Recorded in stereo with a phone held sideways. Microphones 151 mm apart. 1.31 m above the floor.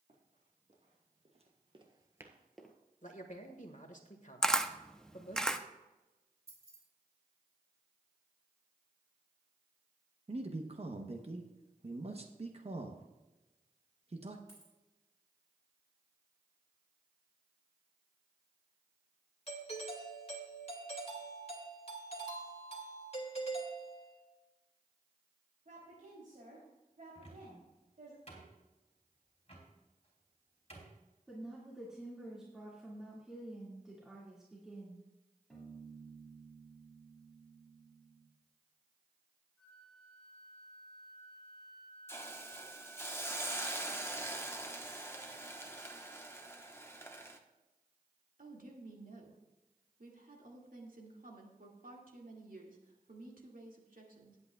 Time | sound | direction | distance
0.1 | running footsteps | 50° right (ahead or behind) | 3.5 m
3.0 | a man speaking | 55° left (ahead or behind) | 1.6 m
4.4 | a camera shutter | 5° left (ahead or behind) | 0.6 m
6.5 | keys jangling | 80° right | 2.5 m
10.3 | a man speaking | 40° right (ahead or behind) | 0.9 m
14.5 | a dropped coin | 20° left (ahead or behind) | 3 m
19.5 | a doorbell | 45° left (ahead or behind) | 2 m
25.6 | a woman speaking | 55° right (ahead or behind) | 3.5 m
27.1 | a cupboard door | 45° left (ahead or behind) | 3 m
31.3 | a woman speaking | 5° right (ahead or behind) | 2 m
35.5 | a piano | 5° left (ahead or behind) | 3 m
39.6 | a flute | 10° left (ahead or behind) | 5.5 m
42.1 | a hiss | 15° left (ahead or behind) | 0.9 m
48.4 | a woman speaking | 65° right (ahead or behind) | 2 m